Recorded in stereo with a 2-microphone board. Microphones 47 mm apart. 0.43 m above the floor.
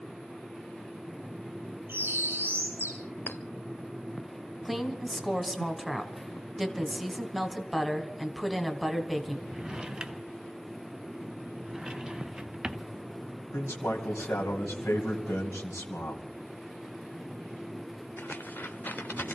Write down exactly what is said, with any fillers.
Clean and score small trout. Dip in seasoned melted butter and put in a buttered baking. Prince Michael sat on his favorite bench and smiled.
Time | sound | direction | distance
1.9 | a bird | 50° right (ahead or behind) | 4 m
3.3 | a clink | 35° left (ahead or behind) | 1.0 m
4.7 | a woman speaking | centre (ahead or behind) | 1.6 m
9.5 | a drawer | 20° right (ahead or behind) | 0.7 m
13.5 | a man speaking | 75° left (ahead or behind) | 2.5 m
18.2 | tearing paper | 40° left (ahead or behind) | 0.5 m